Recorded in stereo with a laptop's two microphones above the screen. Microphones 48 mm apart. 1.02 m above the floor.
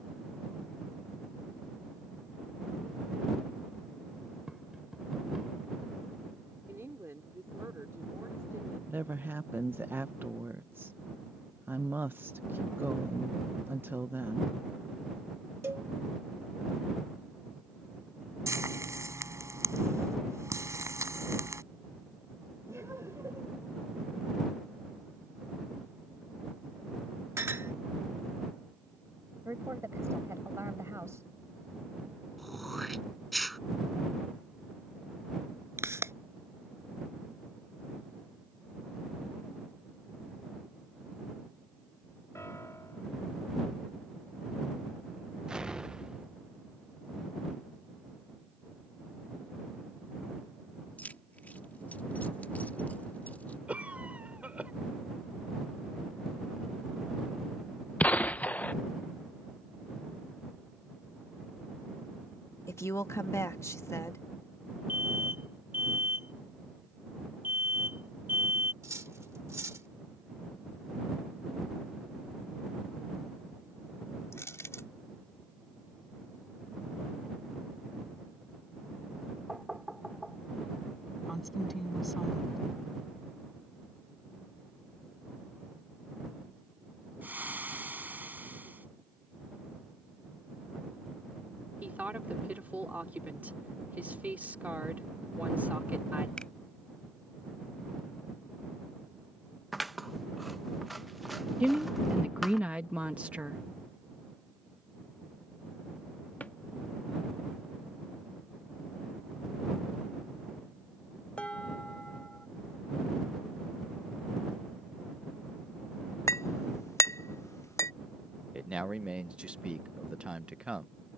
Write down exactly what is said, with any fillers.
In England, this murder to more extent. Whatever happens afterwards, I must keep going until then. The report of the pistol had alarmed the house. If you will come back, she said. Constantine was silent. He thought of the pitiful occupant, his face scarred, one socket eyed. Him and the green-eyed monster. It now remains to speak of the time to come.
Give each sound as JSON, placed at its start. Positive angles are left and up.
{"t": 4.5, "sound": "tapping", "side_deg": -10}
{"t": 6.7, "sound": "a woman speaking", "side_deg": -65}
{"t": 8.9, "sound": "a woman speaking", "side_deg": -45}
{"t": 15.6, "sound": "a cowbell", "side_deg": -55}
{"t": 18.5, "sound": "frying", "side_deg": -80}
{"t": 22.7, "sound": "laughter", "side_deg": -80}
{"t": 27.4, "sound": "a clink", "side_deg": -60}
{"t": 29.4, "sound": "a woman speaking", "side_deg": -70}
{"t": 32.4, "sound": "throat clearing", "side_deg": 0}
{"t": 35.8, "sound": "a pop", "side_deg": -60}
{"t": 42.4, "sound": "a piano", "side_deg": 80}
{"t": 45.5, "sound": "an explosion", "side_deg": -15}
{"t": 51.0, "sound": "keys jangling", "side_deg": 35}
{"t": 53.7, "sound": "a cough", "side_deg": -30}
{"t": 58.0, "sound": "a gunshot", "side_deg": 35}
{"t": 62.7, "sound": "a woman speaking", "side_deg": 75}
{"t": 64.9, "sound": "an alarm", "side_deg": -40}
{"t": 68.8, "sound": "cutlery clinking", "side_deg": -80}
{"t": 74.3, "sound": "crushing", "side_deg": 70}
{"t": 79.5, "sound": "knocking", "side_deg": -5}
{"t": 81.3, "sound": "a woman speaking", "side_deg": 0}
{"t": 87.2, "sound": "frying", "side_deg": -35}
{"t": 91.8, "sound": "a woman speaking", "side_deg": -35}
{"t": 96.4, "sound": "a finger snap", "side_deg": 20}
{"t": 99.7, "sound": "scissors", "side_deg": 0}
{"t": 101.6, "sound": "a woman speaking", "side_deg": -25}
{"t": 106.4, "sound": "a drawer", "side_deg": 35}
{"t": 111.4, "sound": "dishes clattering", "side_deg": 25}
{"t": 116.3, "sound": "a clink", "side_deg": 75}
{"t": 118.5, "sound": "a man speaking", "side_deg": -20}